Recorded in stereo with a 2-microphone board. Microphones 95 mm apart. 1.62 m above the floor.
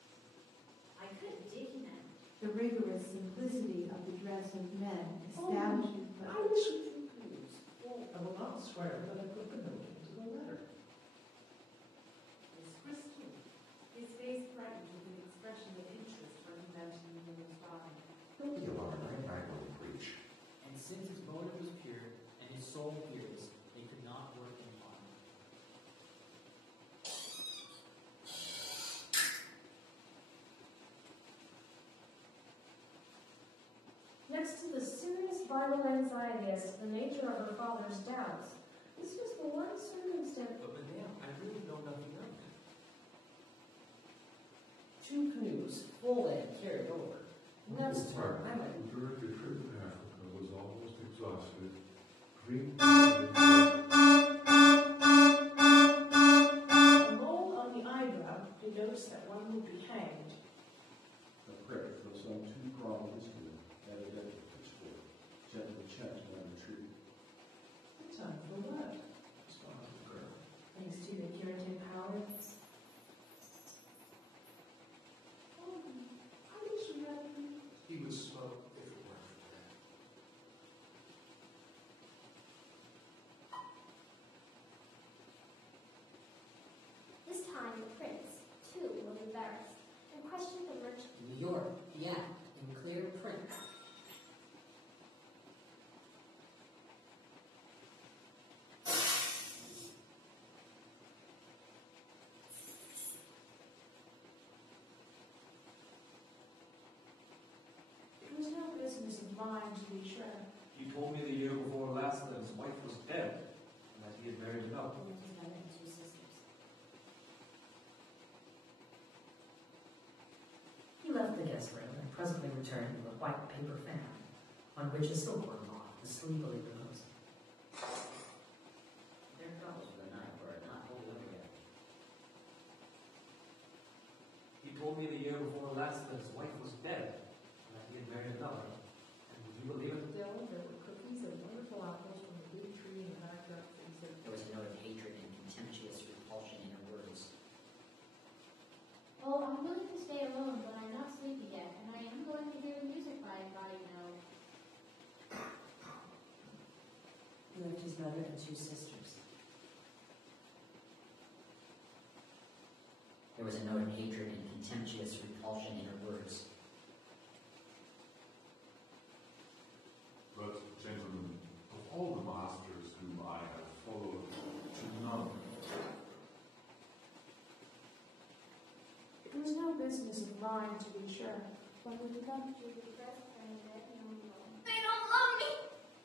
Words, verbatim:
I couldn't dig that. The rigorous simplicity of the dress of men establishes... Oh, I was confused. Well, I will not swear that I put the note into the letter. Miss Crystal. His face brightened with an expression of interest when he mentioned the woman's body. Don't be alarmed, I will preach. And since his motive was pure and his soul fearless, they could not work in harm. Next to the serious vital anxiety as to the nature of her father's doubts, this was the one circumstance... But, madame, I really know nothing of it. Two canoes, full and carried over. Next time, I might... During the trip in Africa was almost exhausted. Green... A mole on the eyebrow denotes that one will be hanged. A prick for some two problems here. Gently checked by the tree. Time for what? Responded the girl. Thanks to the curative powers. Oh, I wish we had him. He would smoke if it weren't for that. This time the prince, too, was embarrassed and questioned the merchant. New York, yeah, in clear print. Business of mine, to be sure. You told me the year before last that his wife was dead, and that he had married another. And his mother and two sisters. He left the guest room and presently returned with a white paper fan, on which a silkworm moth was sleepily reposing. Their troubles for the night were not wholly over yet. He told me the year before last that his wife was dead, and that he had married another. You believe it? Still, there were cookies and wonderful apples from the big tree in the backdrop. There was a note of hatred and contemptuous repulsion in her words. Oh, I'm willing to stay alone, but I'm not sleepy yet, and I am going to hear music by and by, you know. He left his mother and two sisters. There was a note of hatred and contemptuous repulsion in her words. But, gentlemen, of all the masters whom I have followed, to none. It was no business of mine, to be sure, but we loved you the best friend that you know. They don't love me!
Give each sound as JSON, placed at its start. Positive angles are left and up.
{"t": 0.9, "sound": "a woman speaking", "side_deg": -20, "distance_m": 1.8}
{"t": 2.4, "sound": "a woman speaking", "side_deg": -25, "distance_m": 1.2}
{"t": 5.4, "sound": "a woman speaking", "side_deg": -35, "distance_m": 1.4}
{"t": 6.8, "sound": "a man speaking", "side_deg": -10, "distance_m": 1.0}
{"t": 8.1, "sound": "a woman speaking", "side_deg": 0, "distance_m": 0.7}
{"t": 12.5, "sound": "a woman speaking", "side_deg": -20, "distance_m": 0.9}
{"t": 18.4, "sound": "a man speaking", "side_deg": -50, "distance_m": 0.7}
{"t": 20.6, "sound": "a man speaking", "side_deg": 45, "distance_m": 0.5}
{"t": 27.0, "sound": "a squeak", "side_deg": -20, "distance_m": 1.4}
{"t": 29.1, "sound": "chewing", "side_deg": 65, "distance_m": 0.8}
{"t": 34.3, "sound": "a woman speaking", "side_deg": 45, "distance_m": 1.0}
{"t": 40.6, "sound": "a man speaking", "side_deg": 10, "distance_m": 0.8}
{"t": 45.0, "sound": "a man speaking", "side_deg": -45, "distance_m": 1.0}
{"t": 47.7, "sound": "a man speaking", "side_deg": -5, "distance_m": 1.2}
{"t": 52.8, "sound": "an alarm", "side_deg": -15, "distance_m": 1.6}
{"t": 57.0, "sound": "a woman speaking", "side_deg": 60, "distance_m": 1.0}
{"t": 61.5, "sound": "a man speaking", "side_deg": -70, "distance_m": 1.5}
{"t": 68.0, "sound": "a woman speaking", "side_deg": -40, "distance_m": 1.7}
{"t": 70.7, "sound": "a woman speaking", "side_deg": -55, "distance_m": 1.6}
{"t": 72.3, "sound": "a clink", "side_deg": -5, "distance_m": 1.3}
{"t": 75.6, "sound": "a woman speaking", "side_deg": -15, "distance_m": 0.9}
{"t": 77.9, "sound": "a man speaking", "side_deg": -45, "distance_m": 0.8}
{"t": 83.5, "sound": "dishes clattering", "side_deg": 30, "distance_m": 0.9}
{"t": 87.3, "sound": "a woman speaking", "side_deg": 10, "distance_m": 0.8}
{"t": 91.1, "sound": "a man speaking", "side_deg": -45, "distance_m": 0.6}
{"t": 93.4, "sound": "a bell", "side_deg": -10, "distance_m": 1.9}
{"t": 98.8, "sound": "frying", "side_deg": -45, "distance_m": 0.7}
{"t": 102.5, "sound": "keys jangling", "side_deg": -35, "distance_m": 1.8}
{"t": 108.2, "sound": "a woman speaking", "side_deg": -15, "distance_m": 0.9}
{"t": 110.8, "sound": "a man speaking", "side_deg": -35, "distance_m": 1.5}
{"t": 115.0, "sound": "a woman speaking", "side_deg": 45, "distance_m": 1.1}
{"t": 121.0, "sound": "a man speaking", "side_deg": -10, "distance_m": 1.0}
{"t": 127.7, "sound": "a drawer", "side_deg": 5, "distance_m": 0.7}
{"t": 129.3, "sound": "a man speaking", "side_deg": -10, "distance_m": 1.1}
{"t": 134.6, "sound": "a man speaking", "side_deg": -35, "distance_m": 0.8}
{"t": 140.1, "sound": "a woman speaking", "side_deg": 45, "distance_m": 0.5}
{"t": 144.2, "sound": "a man speaking", "side_deg": -15, "distance_m": 0.6}
{"t": 149.2, "sound": "a woman speaking", "side_deg": -35, "distance_m": 1.3}
{"t": 155.3, "sound": "a cough", "side_deg": -25, "distance_m": 1.4}
{"t": 157.5, "sound": "a woman speaking", "side_deg": -45, "distance_m": 1.3}
{"t": 163.4, "sound": "a man speaking", "side_deg": -15, "distance_m": 1.6}
{"t": 170.3, "sound": "a man speaking", "side_deg": 60, "distance_m": 1.4}
{"t": 174.3, "sound": "a drawer", "side_deg": -40, "distance_m": 1.9}
{"t": 179.2, "sound": "a woman speaking", "side_deg": 30, "distance_m": 0.6}
{"t": 182.5, "sound": "a woman speaking", "side_deg": -15, "distance_m": 1.5}
{"t": 184.7, "sound": "crying", "side_deg": 15, "distance_m": 0.5}